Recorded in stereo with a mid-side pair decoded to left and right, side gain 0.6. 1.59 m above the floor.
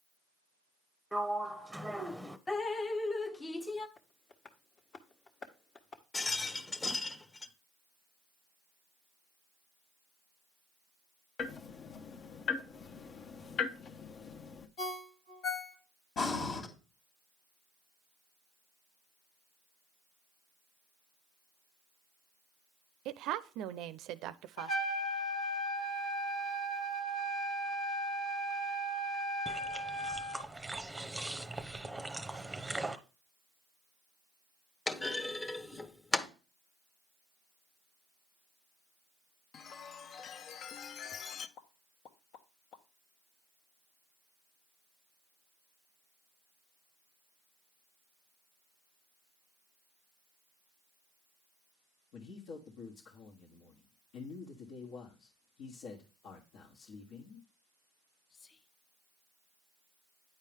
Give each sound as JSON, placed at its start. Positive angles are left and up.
{"t": 1.1, "sound": "a sliding door", "azimuth_deg": 0, "distance_m": 0.9}
{"t": 2.5, "sound": "dripping", "azimuth_deg": 25, "distance_m": 0.9}
{"t": 4.0, "sound": "tapping", "azimuth_deg": 40, "distance_m": 1.3}
{"t": 6.1, "sound": "a rattle", "azimuth_deg": 30, "distance_m": 1.5}
{"t": 11.4, "sound": "ticking", "azimuth_deg": 50, "distance_m": 0.9}
{"t": 14.8, "sound": "a ringtone", "azimuth_deg": 60, "distance_m": 1.9}
{"t": 16.2, "sound": "breathing", "azimuth_deg": 55, "distance_m": 1.8}
{"t": 23.1, "sound": "a woman speaking", "azimuth_deg": -65, "distance_m": 0.5}
{"t": 24.6, "sound": "a trumpet", "azimuth_deg": 55, "distance_m": 1.7}
{"t": 29.5, "sound": "chewing", "azimuth_deg": -10, "distance_m": 0.8}
{"t": 34.9, "sound": "a clunk", "azimuth_deg": 20, "distance_m": 1.0}
{"t": 39.5, "sound": "a chime", "azimuth_deg": 50, "distance_m": 0.7}
{"t": 41.6, "sound": "a pop", "azimuth_deg": 65, "distance_m": 1.0}
{"t": 52.1, "sound": "a man speaking", "azimuth_deg": 65, "distance_m": 1.4}
{"t": 58.3, "sound": "whispering", "azimuth_deg": 45, "distance_m": 1.1}